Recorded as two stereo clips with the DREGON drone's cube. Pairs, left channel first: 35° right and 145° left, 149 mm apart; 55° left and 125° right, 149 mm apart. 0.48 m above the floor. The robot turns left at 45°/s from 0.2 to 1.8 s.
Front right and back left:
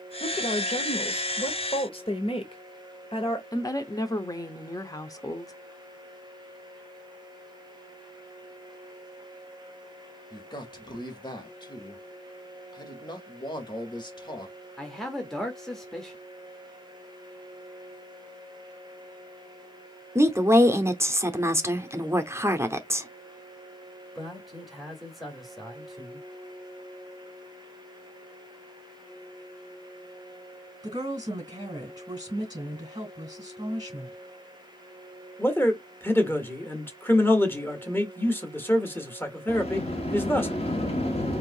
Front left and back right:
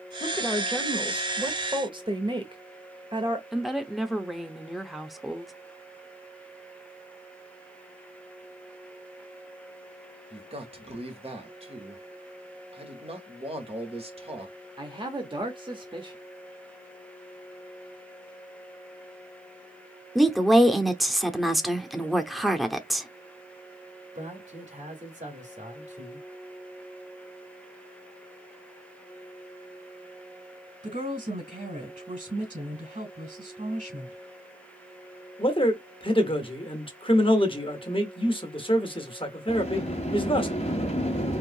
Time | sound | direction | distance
0.2 | a woman speaking | 5° right | 1.3 m
3.5 | a woman speaking | 35° right | 0.7 m
10.3 | a man speaking | 90° right | 1.6 m
14.8 | a man speaking | 120° right | 0.9 m
20.1 | a woman speaking | 145° left | 0.7 m
24.1 | a man speaking | 125° right | 2 m
30.8 | a woman speaking | 155° right | 3 m
35.4 | a man speaking | 35° left | 1.2 m
39.5 | a sliding door | 10° left | 1.2 m